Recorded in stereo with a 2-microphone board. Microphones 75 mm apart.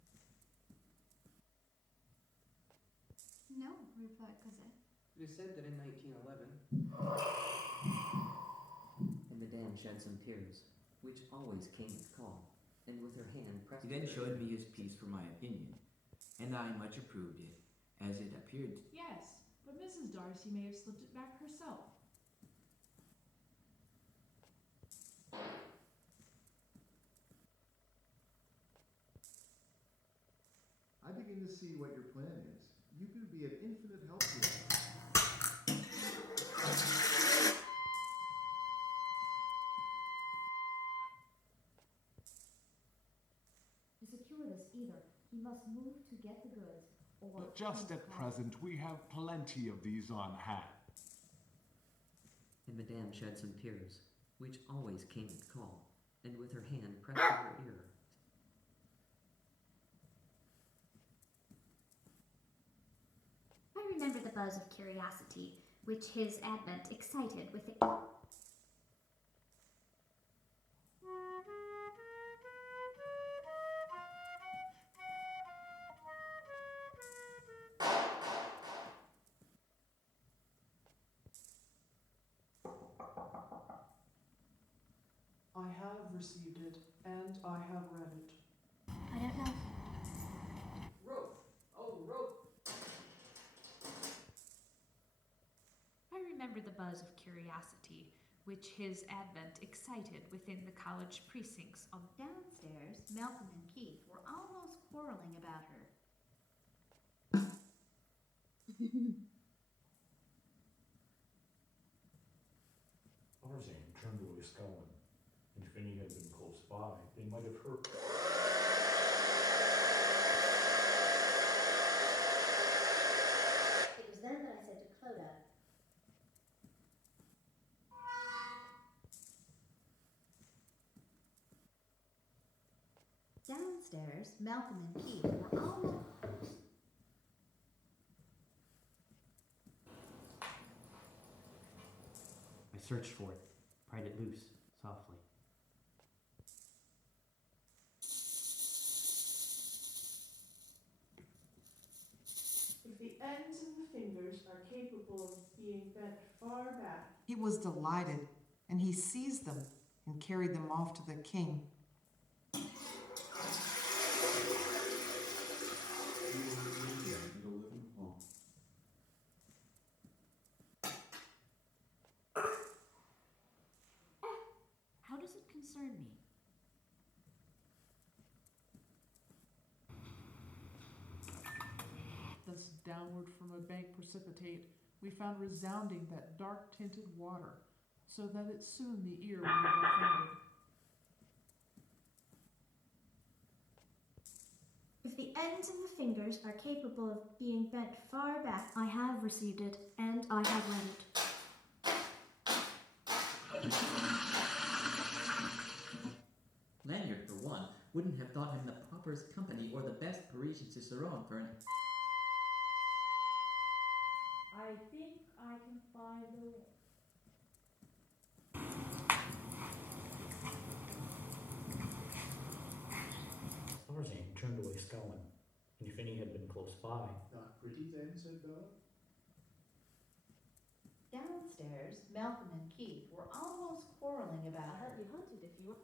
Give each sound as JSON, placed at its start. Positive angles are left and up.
{"t": 3.5, "sound": "a woman speaking", "side_deg": -45, "distance_m": 1.9}
{"t": 5.2, "sound": "a man speaking", "side_deg": 15, "distance_m": 5.0}
{"t": 6.7, "sound": "breathing", "side_deg": -80, "distance_m": 9.5}
{"t": 9.3, "sound": "a man speaking", "side_deg": -65, "distance_m": 3.5}
{"t": 13.8, "sound": "a man speaking", "side_deg": -30, "distance_m": 1.7}
{"t": 18.9, "sound": "a woman speaking", "side_deg": -10, "distance_m": 2.0}
{"t": 25.3, "sound": "a gunshot", "side_deg": -65, "distance_m": 4.5}
{"t": 31.0, "sound": "a man speaking", "side_deg": -45, "distance_m": 2.0}
{"t": 34.2, "sound": "a pop", "side_deg": 45, "distance_m": 1.9}
{"t": 35.7, "sound": "a toilet flushing", "side_deg": 55, "distance_m": 1.3}
{"t": 37.6, "sound": "a trumpet", "side_deg": -85, "distance_m": 8.5}
{"t": 44.0, "sound": "a woman speaking", "side_deg": -25, "distance_m": 2.0}
{"t": 47.4, "sound": "a man speaking", "side_deg": 15, "distance_m": 1.0}
{"t": 52.7, "sound": "a man speaking", "side_deg": 0, "distance_m": 1.9}
{"t": 57.1, "sound": "a dog barking", "side_deg": 15, "distance_m": 1.0}
{"t": 63.8, "sound": "a woman speaking", "side_deg": 50, "distance_m": 1.4}
{"t": 67.8, "sound": "a thud", "side_deg": 5, "distance_m": 2.5}
{"t": 71.0, "sound": "a flute", "side_deg": -10, "distance_m": 0.5}
{"t": 77.8, "sound": "a clap", "side_deg": -80, "distance_m": 9.5}
{"t": 82.6, "sound": "knocking", "side_deg": -35, "distance_m": 3.0}
{"t": 85.5, "sound": "a woman speaking", "side_deg": 10, "distance_m": 7.0}
{"t": 88.9, "sound": "a child speaking", "side_deg": -5, "distance_m": 0.7}
{"t": 91.0, "sound": "a man speaking", "side_deg": -30, "distance_m": 7.5}
{"t": 92.7, "sound": "a cupboard door", "side_deg": -35, "distance_m": 2.5}
{"t": 96.1, "sound": "a woman speaking", "side_deg": 0, "distance_m": 1.8}
{"t": 102.2, "sound": "a woman speaking", "side_deg": 15, "distance_m": 2.5}
{"t": 107.3, "sound": "a snare drum", "side_deg": 55, "distance_m": 0.6}
{"t": 108.7, "sound": "a giggle", "side_deg": -75, "distance_m": 1.0}
{"t": 113.4, "sound": "a man speaking", "side_deg": -30, "distance_m": 9.5}
{"t": 117.8, "sound": "a hair dryer", "side_deg": -60, "distance_m": 1.0}
{"t": 124.0, "sound": "a woman speaking", "side_deg": -80, "distance_m": 7.0}
{"t": 127.9, "sound": "a squeak", "side_deg": -40, "distance_m": 6.0}
{"t": 133.5, "sound": "a woman speaking", "side_deg": 60, "distance_m": 2.5}
{"t": 134.9, "sound": "writing", "side_deg": 15, "distance_m": 6.0}
{"t": 139.9, "sound": "ticking", "side_deg": -20, "distance_m": 4.0}
{"t": 142.7, "sound": "a man speaking", "side_deg": 0, "distance_m": 1.3}
{"t": 148.0, "sound": "a rattle", "side_deg": -65, "distance_m": 1.0}
{"t": 152.8, "sound": "a woman speaking", "side_deg": -45, "distance_m": 6.5}
{"t": 157.3, "sound": "a woman speaking", "side_deg": 0, "distance_m": 1.6}
{"t": 162.5, "sound": "a toilet flushing", "side_deg": 70, "distance_m": 2.5}
{"t": 166.3, "sound": "a man speaking", "side_deg": -85, "distance_m": 9.5}
{"t": 170.8, "sound": "crumpling", "side_deg": -35, "distance_m": 9.5}
{"t": 172.3, "sound": "a baby crying", "side_deg": -20, "distance_m": 4.0}
{"t": 175.0, "sound": "a man speaking", "side_deg": 5, "distance_m": 1.3}
{"t": 179.9, "sound": "a microwave", "side_deg": 20, "distance_m": 1.0}
{"t": 182.5, "sound": "a woman speaking", "side_deg": -25, "distance_m": 1.2}
{"t": 189.4, "sound": "an alarm", "side_deg": -25, "distance_m": 8.5}
{"t": 195.0, "sound": "a woman speaking", "side_deg": -50, "distance_m": 2.0}
{"t": 198.8, "sound": "a woman speaking", "side_deg": 25, "distance_m": 2.0}
{"t": 200.4, "sound": "footsteps", "side_deg": -75, "distance_m": 8.0}
{"t": 203.4, "sound": "a toilet flushing", "side_deg": -5, "distance_m": 0.6}
{"t": 206.8, "sound": "a man speaking", "side_deg": -55, "distance_m": 2.0}
{"t": 211.7, "sound": "a trumpet", "side_deg": -65, "distance_m": 7.0}
{"t": 214.5, "sound": "a woman speaking", "side_deg": 40, "distance_m": 3.0}
{"t": 218.5, "sound": "ticking", "side_deg": -30, "distance_m": 1.2}
{"t": 223.9, "sound": "a man speaking", "side_deg": 25, "distance_m": 4.5}
{"t": 227.3, "sound": "a man speaking", "side_deg": -75, "distance_m": 8.5}
{"t": 231.1, "sound": "a woman speaking", "side_deg": 20, "distance_m": 6.0}
{"t": 234.6, "sound": "a woman speaking", "side_deg": 40, "distance_m": 7.0}